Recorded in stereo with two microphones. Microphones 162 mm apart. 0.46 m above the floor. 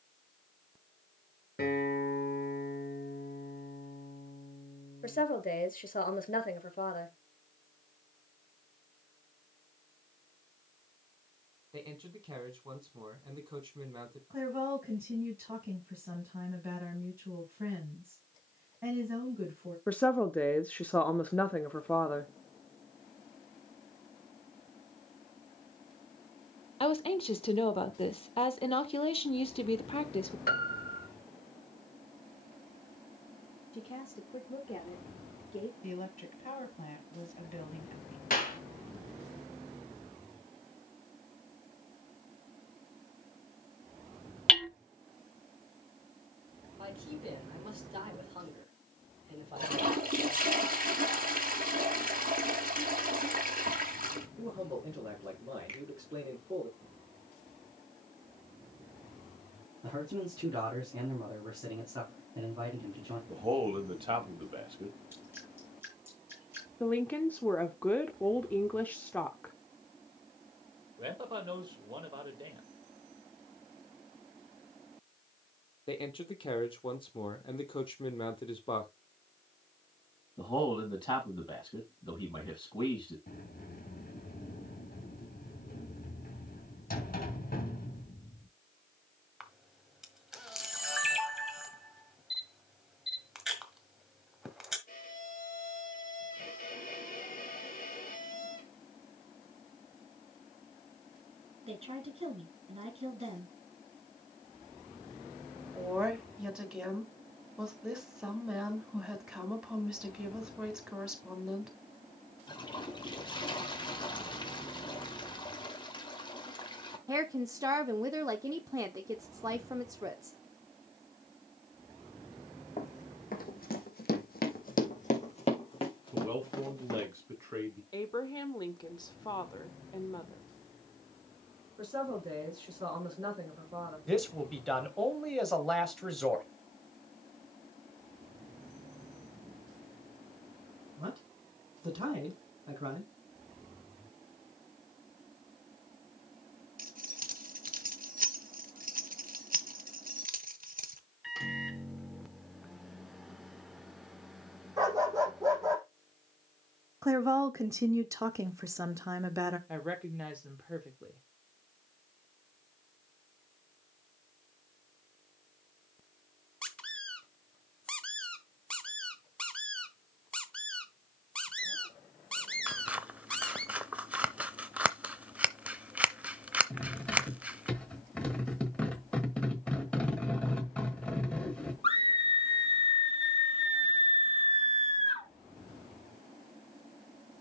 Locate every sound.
1.6 s a guitar: 75° left (ahead or behind), 2.5 m
5.0 s a woman speaking: 60° left (ahead or behind), 1.4 m
11.7 s a man speaking: 25° right (ahead or behind), 2.5 m
14.3 s a woman speaking: 15° right (ahead or behind), 4 m
19.9 s a woman speaking: 10° left (ahead or behind), 0.7 m
26.8 s a woman speaking: 35° left (ahead or behind), 1.0 m
30.5 s a piano: 70° left (ahead or behind), 1.1 m
33.7 s a woman speaking: 35° left (ahead or behind), 1.3 m
35.8 s a woman speaking: 50° left (ahead or behind), 4 m
38.3 s a clap: 60° left (ahead or behind), 2 m
44.5 s hammering: 5° left (ahead or behind), 0.8 m
46.8 s a man speaking: 35° right (ahead or behind), 3.5 m
49.6 s a toilet flushing: 60° right (ahead or behind), 1.3 m
54.4 s a man speaking: 20° right (ahead or behind), 5 m
55.7 s a finger snap: 35° right (ahead or behind), 3.5 m
59.8 s a man speaking: 25° right (ahead or behind), 4 m
63.3 s a man speaking: 30° right (ahead or behind), 2 m
65.1 s dripping: 15° right (ahead or behind), 5.5 m
66.8 s a woman speaking: 10° left (ahead or behind), 0.8 m
71.0 s a man speaking: 30° right (ahead or behind), 2 m
75.9 s a man speaking: 30° left (ahead or behind), 1.0 m
80.4 s a man speaking: 30° left (ahead or behind), 4 m
83.3 s a sliding door: 65° left (ahead or behind), 2.5 m
89.4 s a camera shutter: centre (ahead or behind), 1.6 m
94.9 s a violin: 60° left (ahead or behind), 2 m
101.7 s a woman speaking: 35° right (ahead or behind), 5 m
105.8 s a woman speaking: 5° right (ahead or behind), 3 m
112.5 s a toilet flushing: 30° left (ahead or behind), 1.3 m
117.1 s a woman speaking: 20° right (ahead or behind), 0.8 m
122.8 s running footsteps: 45° left (ahead or behind), 2 m; by 127.1 s 20° left (ahead or behind), 3.5 m
126.1 s a man speaking: 15° right (ahead or behind), 3 m
127.9 s a woman speaking: 25° left (ahead or behind), 1.0 m
131.8 s a woman speaking: 30° right (ahead or behind), 4.5 m
134.1 s a man speaking: 5° left (ahead or behind), 2.5 m
141.0 s a man speaking: 30° right (ahead or behind), 5 m
146.8 s keys jangling: 60° right (ahead or behind), 0.8 m
151.2 s a microwave: centre (ahead or behind), 0.8 m
154.8 s a dog barking: 20° right (ahead or behind), 6 m
157.0 s a woman speaking: 20° right (ahead or behind), 0.9 m
159.7 s a woman speaking: 10° right (ahead or behind), 1.2 m
166.6 s a squeak: 5° left (ahead or behind), 1.0 m
172.7 s scissors: 10° right (ahead or behind), 0.5 m
176.7 s cutlery clinking: 10° left (ahead or behind), 1.2 m
181.8 s a scream: 35° left (ahead or behind), 1.7 m